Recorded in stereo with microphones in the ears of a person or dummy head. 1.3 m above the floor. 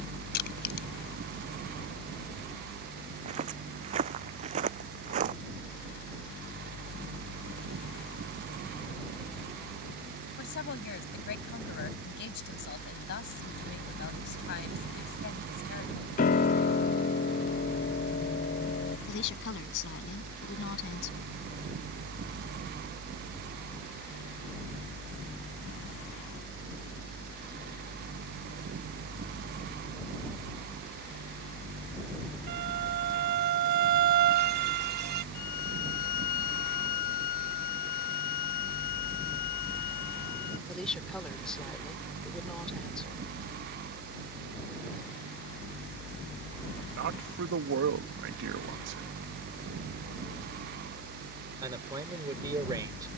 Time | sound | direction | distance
0.3 | crushing | 60° left (ahead or behind) | ?
3.1 | footsteps | 35° right (ahead or behind) | ?
10.4 | a woman speaking | 65° left (ahead or behind) | ?
16.2 | a piano | 35° left (ahead or behind) | ?
19.1 | a woman speaking | 65° left (ahead or behind) | ?
32.5 | a violin | 50° right (ahead or behind) | ?
35.3 | a violin | 55° left (ahead or behind) | ?
40.7 | a woman speaking | centre (ahead or behind) | ?
46.9 | a man speaking | 65° right (ahead or behind) | ?
51.6 | a man speaking | 20° right (ahead or behind) | ?